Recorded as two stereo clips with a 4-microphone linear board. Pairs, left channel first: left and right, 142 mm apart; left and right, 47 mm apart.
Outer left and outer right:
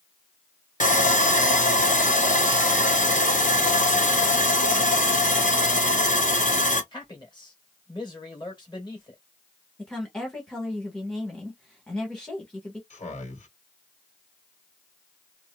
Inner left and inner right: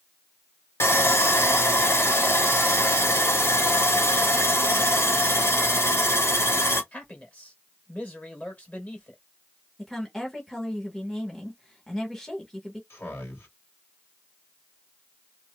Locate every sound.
0.8 s sawing: 65° left (ahead or behind), 1.3 m
6.9 s a man speaking: 35° left (ahead or behind), 2 m
9.8 s a woman speaking: 5° left (ahead or behind), 1.5 m
12.9 s a man speaking: 60° left (ahead or behind), 2.5 m